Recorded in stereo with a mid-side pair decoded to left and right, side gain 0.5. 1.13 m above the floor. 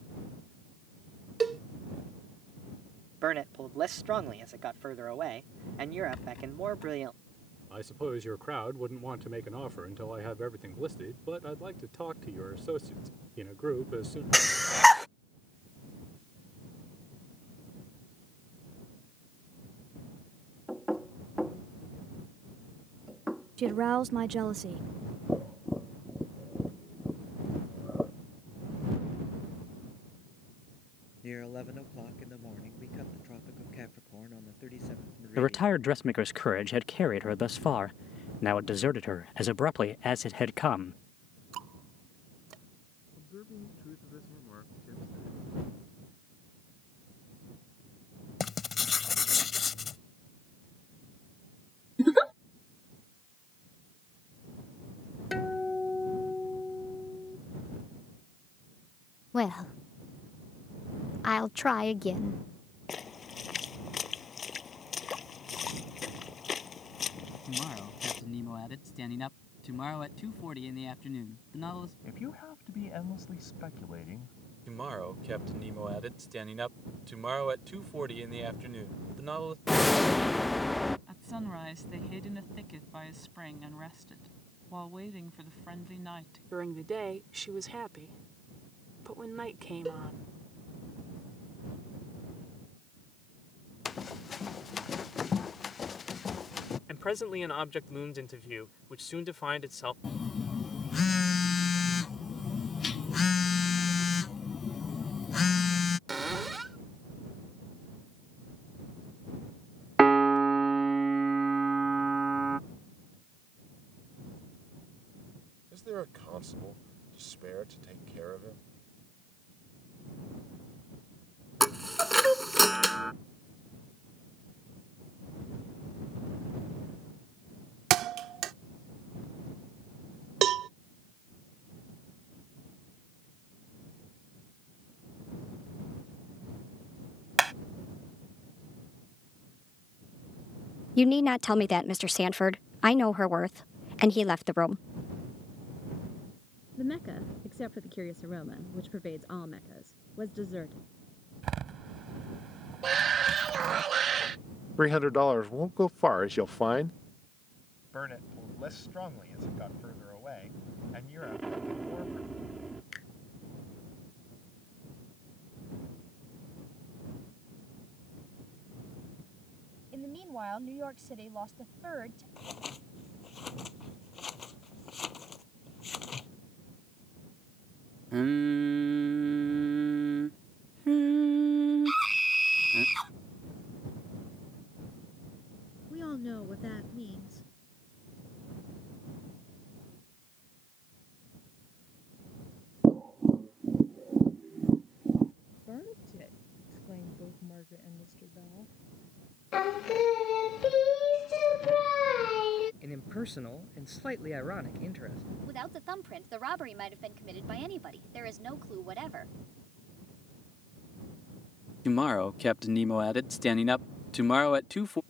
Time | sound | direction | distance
1.4 | a cowbell | 35° right | ?
3.2 | a man speaking | 65° right | ?
6.1 | a rattle | 60° left | ?
7.7 | a man speaking | 20° right | ?
14.3 | breathing | 5° left | ?
20.7 | knocking | straight ahead | ?
23.6 | a woman speaking | 55° right | ?
25.3 | tapping | 10° left | ?
31.2 | a man speaking | 45° left | ?
35.4 | a man speaking | 55° left | ?
41.5 | ticking | 65° right | ?
43.2 | a man speaking | 60° left | ?
48.4 | writing | 40° left | ?
52.0 | a giggle | straight ahead | ?
55.3 | a guitar | 20° left | ?
59.3 | a woman speaking | 30° left | ?
62.9 | a splash | 45° left | ?
67.5 | a man speaking | 45° left | ?
72.0 | a woman speaking | 60° left | ?
74.7 | a man speaking | 30° right | ?
79.7 | a whoosh | 15° left | ?
81.1 | a woman speaking | 5° right | ?
86.5 | a woman speaking | 25° right | ?
89.8 | a cowbell | 15° right | ?
93.8 | running footsteps | 40° left | ?
96.9 | a man speaking | 35° left | ?
100.0 | a phone buzzing | 40° left | ?
106.1 | a cupboard door | 15° right | ?
110.0 | a piano | 20° right | ?
115.7 | a man speaking | 60° right | ?
121.6 | a chime | straight ahead | ?
127.9 | a thud | 65° right | ?
130.4 | a cowbell | 60° right | ?
137.4 | hammering | 10° right | ?
141.0 | a woman speaking | 25° left | ?
146.8 | a woman speaking | 20° left | ?
151.4 | a door slam | 55° right | ?
152.8 | a shout | 50° right | ?
154.8 | a man speaking | 20° left | ?
157.9 | a man speaking | 30° left | ?
161.2 | an explosion | 15° right | ?
162.9 | a finger snap | 45° left | ?
169.9 | a woman speaking | 30° right | ?
172.4 | scissors | 40° left | ?
178.1 | singing | 35° right | ?
181.8 | a scream | 5° right | ?
185.9 | a woman speaking | 25° left | ?
192.8 | tapping | 30° right | ?
195.7 | a woman speaking | 50° left | ?
199.5 | singing | 60° left | ?
202.8 | a man speaking | 15° left | ?
205.5 | a woman speaking | 65° right | ?
211.8 | a man speaking | 30° left | ?